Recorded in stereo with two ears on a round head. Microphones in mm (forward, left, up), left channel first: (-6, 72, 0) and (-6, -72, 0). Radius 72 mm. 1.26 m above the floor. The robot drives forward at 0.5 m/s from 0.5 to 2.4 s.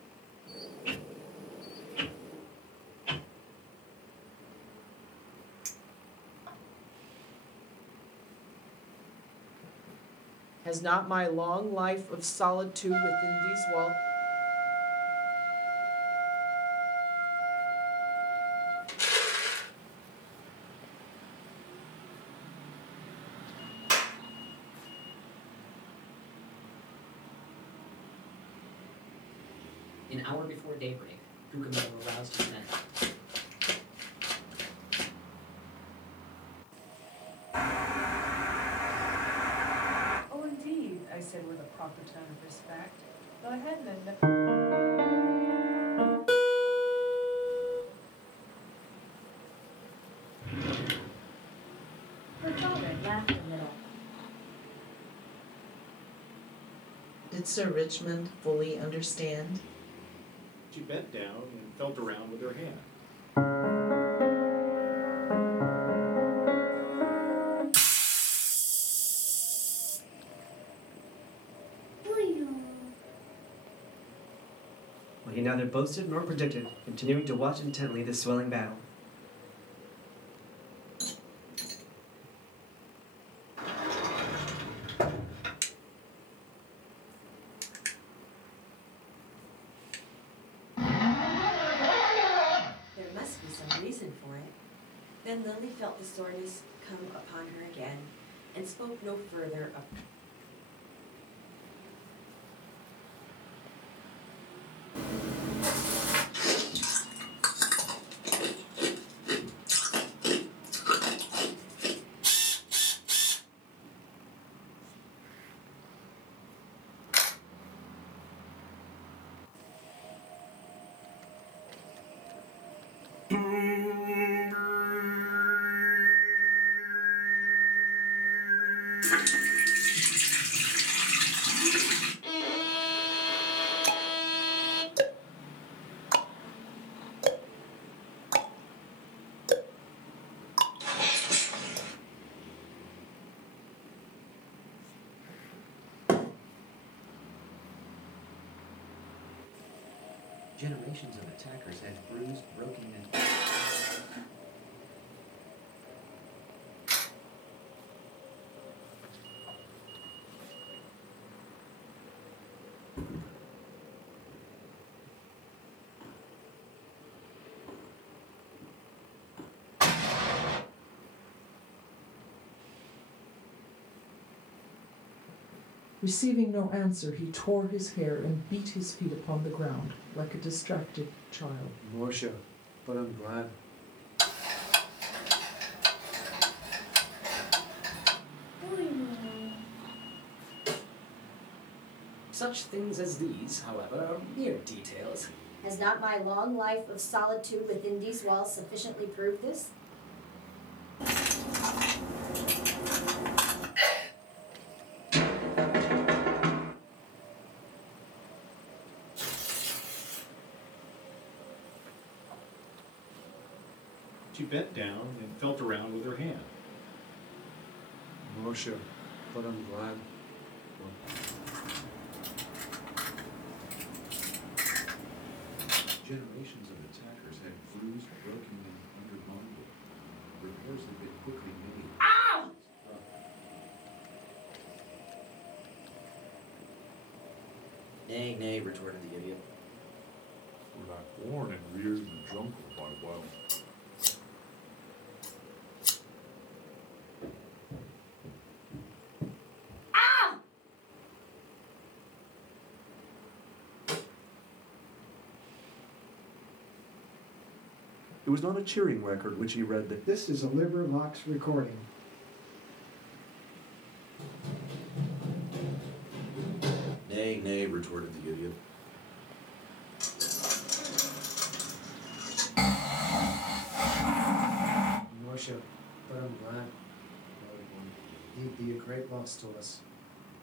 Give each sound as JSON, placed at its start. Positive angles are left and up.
{"t": 0.8, "sound": "a whoosh", "side_deg": -50, "distance_m": 1.7}
{"t": 5.7, "sound": "a clink", "side_deg": -45, "distance_m": 1.1}
{"t": 10.7, "sound": "a woman speaking", "side_deg": 0, "distance_m": 0.5}
{"t": 12.9, "sound": "a trumpet", "side_deg": -70, "distance_m": 1.5}
{"t": 18.9, "sound": "crushing", "side_deg": 15, "distance_m": 0.7}
{"t": 23.9, "sound": "a clap", "side_deg": -50, "distance_m": 2.0}
{"t": 30.1, "sound": "a man speaking", "side_deg": -45, "distance_m": 1.7}
{"t": 31.7, "sound": "crumpling", "side_deg": 25, "distance_m": 1.6}
{"t": 37.5, "sound": "a bird", "side_deg": 25, "distance_m": 1.9}
{"t": 40.3, "sound": "a woman speaking", "side_deg": -10, "distance_m": 2.0}
{"t": 44.2, "sound": "a piano", "side_deg": -45, "distance_m": 0.7}
{"t": 46.3, "sound": "a guitar", "side_deg": 0, "distance_m": 1.2}
{"t": 50.4, "sound": "a drawer", "side_deg": -20, "distance_m": 0.8}
{"t": 52.4, "sound": "a woman speaking", "side_deg": -30, "distance_m": 2.5}
{"t": 57.3, "sound": "a woman speaking", "side_deg": 5, "distance_m": 0.8}
{"t": 60.7, "sound": "a man speaking", "side_deg": -25, "distance_m": 0.6}
{"t": 63.4, "sound": "a piano", "side_deg": 20, "distance_m": 0.5}
{"t": 67.7, "sound": "a hiss", "side_deg": -80, "distance_m": 0.6}
{"t": 72.0, "sound": "a child speaking", "side_deg": -50, "distance_m": 1.0}
{"t": 75.2, "sound": "a man speaking", "side_deg": -5, "distance_m": 1.3}
{"t": 81.0, "sound": "a rattle", "side_deg": -45, "distance_m": 2.5}
{"t": 83.6, "sound": "a sliding door", "side_deg": -45, "distance_m": 1.6}
{"t": 85.6, "sound": "a crack", "side_deg": -15, "distance_m": 0.8}
{"t": 90.8, "sound": "a zipper", "side_deg": 30, "distance_m": 0.8}
{"t": 93.0, "sound": "a woman speaking", "side_deg": -60, "distance_m": 1.6}
{"t": 99.9, "sound": "a squeak", "side_deg": 30, "distance_m": 0.6}
{"t": 105.0, "sound": "chewing", "side_deg": -10, "distance_m": 0.8}
{"t": 106.3, "sound": "chewing", "side_deg": 20, "distance_m": 1.3}
{"t": 112.2, "sound": "a drill", "side_deg": -35, "distance_m": 2.5}
{"t": 117.1, "sound": "a camera shutter", "side_deg": 15, "distance_m": 0.7}
{"t": 123.3, "sound": "singing", "side_deg": -45, "distance_m": 0.8}
{"t": 129.0, "sound": "a running tap", "side_deg": 5, "distance_m": 1.8}
{"t": 132.2, "sound": "a violin", "side_deg": 25, "distance_m": 0.6}
{"t": 133.8, "sound": "ticking", "side_deg": -60, "distance_m": 0.5}
{"t": 140.8, "sound": "a sneeze", "side_deg": -20, "distance_m": 1.5}
{"t": 146.1, "sound": "a thud", "side_deg": -15, "distance_m": 0.8}
{"t": 150.6, "sound": "a man speaking", "side_deg": -55, "distance_m": 0.7}
{"t": 153.1, "sound": "dishes clattering", "side_deg": -35, "distance_m": 0.7}
{"t": 156.9, "sound": "a camera shutter", "side_deg": -70, "distance_m": 2.0}
{"t": 163.0, "sound": "a thud", "side_deg": 20, "distance_m": 1.4}
{"t": 169.8, "sound": "an explosion", "side_deg": -20, "distance_m": 2.5}
{"t": 176.0, "sound": "a woman speaking", "side_deg": 20, "distance_m": 0.6}
{"t": 181.8, "sound": "a man speaking", "side_deg": -10, "distance_m": 0.6}
{"t": 184.2, "sound": "ticking", "side_deg": -25, "distance_m": 2.5}
{"t": 188.6, "sound": "a child speaking", "side_deg": 25, "distance_m": 2.0}
{"t": 190.7, "sound": "a snare drum", "side_deg": -40, "distance_m": 2.5}
{"t": 192.3, "sound": "a man speaking", "side_deg": -35, "distance_m": 0.9}
{"t": 195.6, "sound": "a woman speaking", "side_deg": -45, "distance_m": 1.9}
{"t": 201.0, "sound": "cutlery clinking", "side_deg": -15, "distance_m": 1.1}
{"t": 203.8, "sound": "a sneeze", "side_deg": -10, "distance_m": 0.8}
{"t": 205.1, "sound": "knocking", "side_deg": -60, "distance_m": 0.6}
{"t": 209.2, "sound": "tearing paper", "side_deg": -40, "distance_m": 1.3}
{"t": 214.3, "sound": "a man speaking", "side_deg": -70, "distance_m": 2.0}
{"t": 218.2, "sound": "a man speaking", "side_deg": 0, "distance_m": 0.6}
{"t": 221.0, "sound": "cutlery clinking", "side_deg": -15, "distance_m": 2.0}
{"t": 226.0, "sound": "a man speaking", "side_deg": -60, "distance_m": 1.7}
{"t": 232.0, "sound": "a shout", "side_deg": 10, "distance_m": 2.0}
{"t": 238.0, "sound": "a man speaking", "side_deg": -50, "distance_m": 1.2}
{"t": 240.7, "sound": "a man speaking", "side_deg": -15, "distance_m": 0.7}
{"t": 243.5, "sound": "scissors", "side_deg": 25, "distance_m": 0.5}
{"t": 247.2, "sound": "footsteps", "side_deg": -25, "distance_m": 2.0}
{"t": 249.9, "sound": "a shout", "side_deg": 15, "distance_m": 0.6}
{"t": 253.9, "sound": "a snare drum", "side_deg": -15, "distance_m": 2.5}
{"t": 258.3, "sound": "a man speaking", "side_deg": -25, "distance_m": 0.5}
{"t": 260.1, "sound": "a man speaking", "side_deg": -75, "distance_m": 0.7}
{"t": 264.2, "sound": "running footsteps", "side_deg": -50, "distance_m": 2.0}
{"t": 267.1, "sound": "a man speaking", "side_deg": -30, "distance_m": 1.0}
{"t": 270.0, "sound": "a dropped coin", "side_deg": 20, "distance_m": 0.7}
{"t": 272.6, "sound": "snoring", "side_deg": 5, "distance_m": 1.1}
{"t": 275.1, "sound": "a man speaking", "side_deg": -25, "distance_m": 1.6}